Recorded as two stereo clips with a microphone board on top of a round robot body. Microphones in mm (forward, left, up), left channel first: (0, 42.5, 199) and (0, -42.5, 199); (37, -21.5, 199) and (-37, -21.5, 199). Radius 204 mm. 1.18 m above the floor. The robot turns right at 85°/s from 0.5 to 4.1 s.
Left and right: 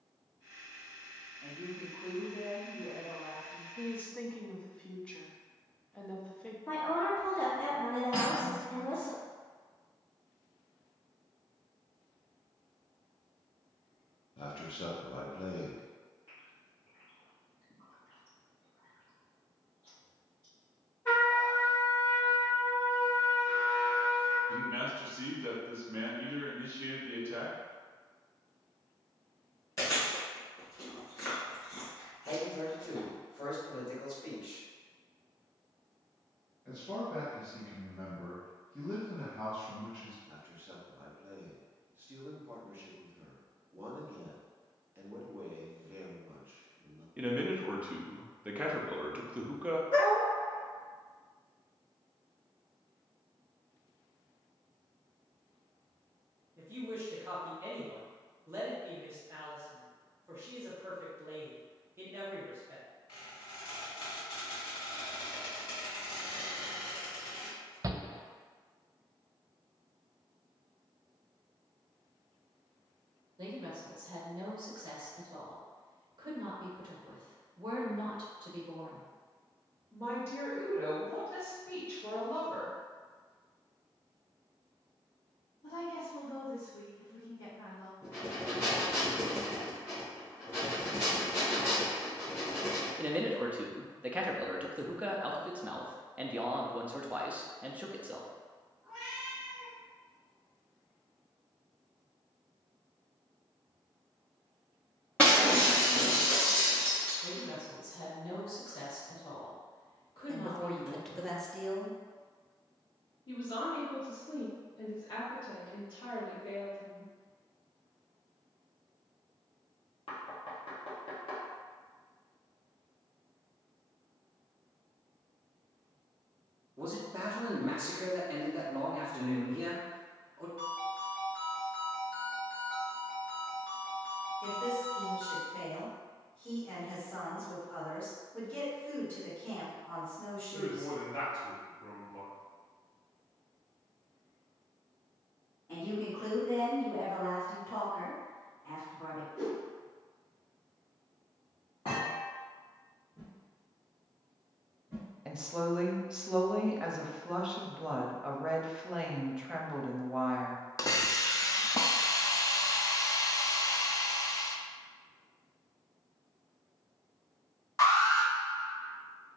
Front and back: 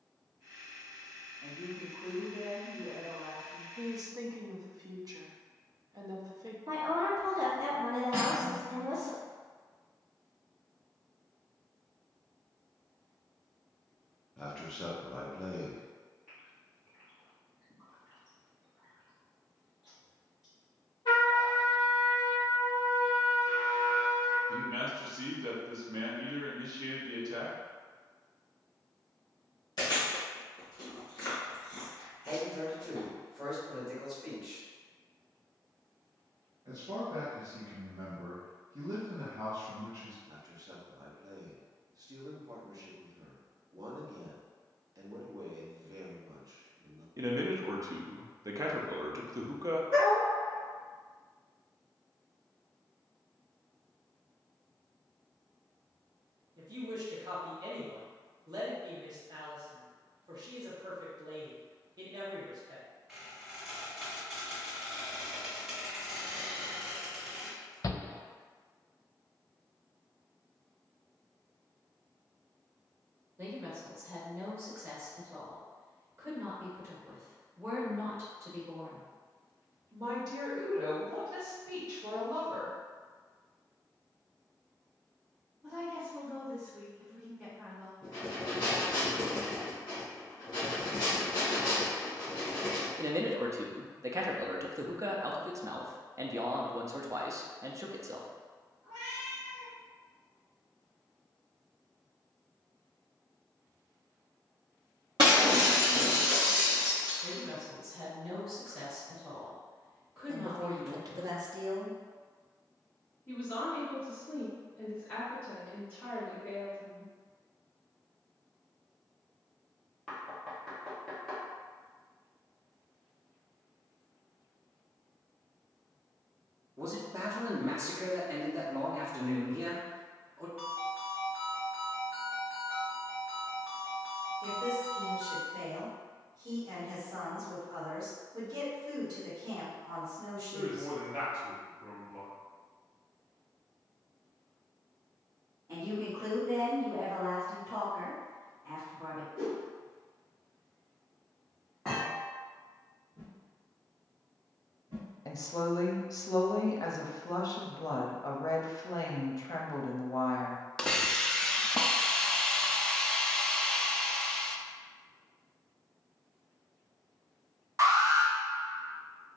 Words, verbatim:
And you conclude that your everlasting. He is thinking of the future, and that the faith. My owner pulled up at one of the houses and whistled. After supper, I played. Didn't Master see that this man-eater initiated the attack? eighteen thirty-two, first political speech. As far back as he can remember, he lived in a house from which his... After supper, I played, still in partnership with her, won again, and went away very much loved. In a minute or two, the caterpillar took the hookah If you wish to copy anyone, let it be Miss Allison, for she is a perfect lady, in every respect. Lady Russell's had no success at all. Could not be put up with. Were not to be borne. My dear Udo, what a speech for a lover. But I guess we'll go this week if we can get Milo. In a minute or two, the caterpillar took the hookah out of its mouth and yawned once or twice and shook itself. Lady Russell's had no success at all. Could and not before he went to the Bastille? He was unable to sleep, and his appetite entirely failed him. Was it battle and massacre that ended that long afternoon here? Or... If this scheme should fail, he and his sons, with others, would get food to the camp on snowshoes. There is more than that to it, Grumbler. And you conclude then, you everlasting talker? Asked Bardic. And slowly, slowly, as a flush of blood, a red flame trembled in the wire.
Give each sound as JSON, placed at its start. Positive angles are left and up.
{"t": 1.4, "sound": "a woman speaking", "azimuth_deg": -40, "distance_m": 1.1}
{"t": 3.8, "sound": "a woman speaking", "azimuth_deg": 135, "distance_m": 0.8}
{"t": 6.7, "sound": "a woman speaking", "azimuth_deg": 155, "distance_m": 1.2}
{"t": 8.1, "sound": "cutlery clinking", "azimuth_deg": -155, "distance_m": 1.5}
{"t": 14.4, "sound": "a man speaking", "azimuth_deg": 80, "distance_m": 0.5}
{"t": 16.3, "sound": "a gasp", "azimuth_deg": 95, "distance_m": 0.6}
{"t": 21.1, "sound": "a trumpet", "azimuth_deg": 30, "distance_m": 0.6}
{"t": 24.5, "sound": "a man speaking", "azimuth_deg": -150, "distance_m": 0.8}
{"t": 29.8, "sound": "chewing", "azimuth_deg": 35, "distance_m": 0.8}
{"t": 32.3, "sound": "a man speaking", "azimuth_deg": 95, "distance_m": 1.8}
{"t": 36.6, "sound": "a man speaking", "azimuth_deg": 170, "distance_m": 0.9}
{"t": 40.2, "sound": "a man speaking", "azimuth_deg": -150, "distance_m": 0.8}
{"t": 47.2, "sound": "a man speaking", "azimuth_deg": -160, "distance_m": 0.7}
{"t": 49.9, "sound": "a dog barking", "azimuth_deg": 120, "distance_m": 1.1}
{"t": 56.6, "sound": "a woman speaking", "azimuth_deg": -150, "distance_m": 0.9}
{"t": 63.1, "sound": "a squeak", "azimuth_deg": 100, "distance_m": 1.9}
{"t": 67.8, "sound": "a shout", "azimuth_deg": -40, "distance_m": 0.5}
{"t": 73.4, "sound": "a woman speaking", "azimuth_deg": -125, "distance_m": 1.2}
{"t": 79.9, "sound": "a woman speaking", "azimuth_deg": 155, "distance_m": 1.3}
{"t": 85.6, "sound": "a woman speaking", "azimuth_deg": 105, "distance_m": 0.6}
{"t": 88.0, "sound": "breathing", "azimuth_deg": 25, "distance_m": 0.6}
{"t": 93.0, "sound": "a man speaking", "azimuth_deg": -155, "distance_m": 0.7}
{"t": 98.8, "sound": "a cat meowing", "azimuth_deg": 175, "distance_m": 1.3}
{"t": 105.2, "sound": "breaking glass", "azimuth_deg": 165, "distance_m": 1.2}
{"t": 107.2, "sound": "a woman speaking", "azimuth_deg": 100, "distance_m": 1.9}
{"t": 110.3, "sound": "a woman speaking", "azimuth_deg": 175, "distance_m": 0.8}
{"t": 113.3, "sound": "a woman speaking", "azimuth_deg": 65, "distance_m": 0.8}
{"t": 120.1, "sound": "knocking", "azimuth_deg": 80, "distance_m": 0.7}
{"t": 126.8, "sound": "a man speaking", "azimuth_deg": -145, "distance_m": 0.9}
{"t": 130.6, "sound": "a ringtone", "azimuth_deg": -115, "distance_m": 1.4}
{"t": 134.4, "sound": "a woman speaking", "azimuth_deg": 165, "distance_m": 1.4}
{"t": 140.5, "sound": "a man speaking", "azimuth_deg": 115, "distance_m": 0.9}
{"t": 145.7, "sound": "a woman speaking", "azimuth_deg": 145, "distance_m": 1.1}
{"t": 149.3, "sound": "a whoosh", "azimuth_deg": 170, "distance_m": 0.5}
{"t": 151.8, "sound": "a thud", "azimuth_deg": 85, "distance_m": 0.9}
{"t": 153.2, "sound": "a whoosh", "azimuth_deg": -170, "distance_m": 1.6}
{"t": 155.2, "sound": "a woman speaking", "azimuth_deg": -10, "distance_m": 0.7}
{"t": 160.8, "sound": "a hiss", "azimuth_deg": 75, "distance_m": 0.5}
{"t": 167.8, "sound": "an alarm", "azimuth_deg": 140, "distance_m": 0.8}